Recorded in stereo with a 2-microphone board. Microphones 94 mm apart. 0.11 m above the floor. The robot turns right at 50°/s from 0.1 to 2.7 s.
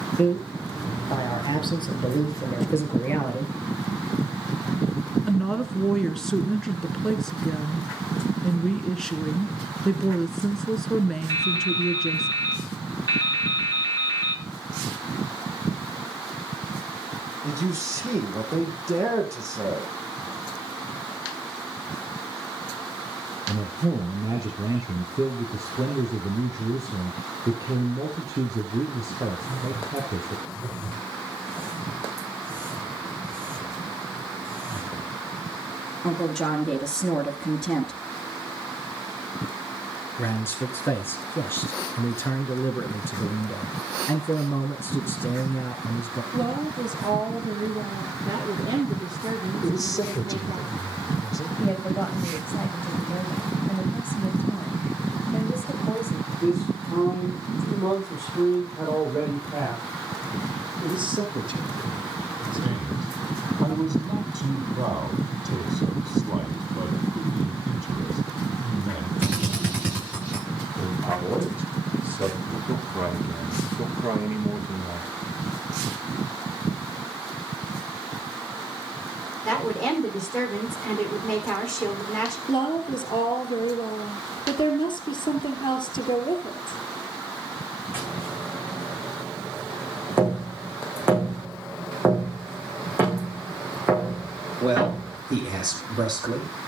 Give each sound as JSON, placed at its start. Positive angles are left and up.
{"t": 0.2, "sound": "a man speaking", "azimuth_deg": 25, "distance_m": 2.0}
{"t": 5.3, "sound": "a woman speaking", "side_deg": 5, "distance_m": 1.1}
{"t": 11.3, "sound": "dripping", "side_deg": 40, "distance_m": 1.3}
{"t": 17.4, "sound": "a man speaking", "side_deg": -30, "distance_m": 5.0}
{"t": 23.5, "sound": "a man speaking", "side_deg": -35, "distance_m": 2.0}
{"t": 29.4, "sound": "a whoosh", "side_deg": -20, "distance_m": 3.0}
{"t": 36.0, "sound": "a woman speaking", "side_deg": 5, "distance_m": 1.8}
{"t": 40.2, "sound": "a man speaking", "side_deg": 25, "distance_m": 1.3}
{"t": 46.3, "sound": "a woman speaking", "side_deg": -50, "distance_m": 2.0}
{"t": 48.2, "sound": "a woman speaking", "side_deg": -45, "distance_m": 1.6}
{"t": 49.6, "sound": "a man speaking", "side_deg": 40, "distance_m": 3.0}
{"t": 51.6, "sound": "a woman speaking", "side_deg": 15, "distance_m": 4.5}
{"t": 56.3, "sound": "a man speaking", "side_deg": -30, "distance_m": 8.0}
{"t": 60.8, "sound": "a man speaking", "side_deg": -60, "distance_m": 3.0}
{"t": 62.6, "sound": "a man speaking", "side_deg": -55, "distance_m": 3.5}
{"t": 69.2, "sound": "a drill", "side_deg": -20, "distance_m": 8.5}
{"t": 70.8, "sound": "a man speaking", "side_deg": -15, "distance_m": 5.5}
{"t": 72.7, "sound": "a man speaking", "side_deg": -30, "distance_m": 1.9}
{"t": 79.4, "sound": "a woman speaking", "side_deg": 5, "distance_m": 6.0}
{"t": 82.5, "sound": "a woman speaking", "side_deg": 55, "distance_m": 2.5}
{"t": 87.9, "sound": "tapping", "side_deg": -20, "distance_m": 7.0}
{"t": 94.6, "sound": "a man speaking", "side_deg": -45, "distance_m": 4.5}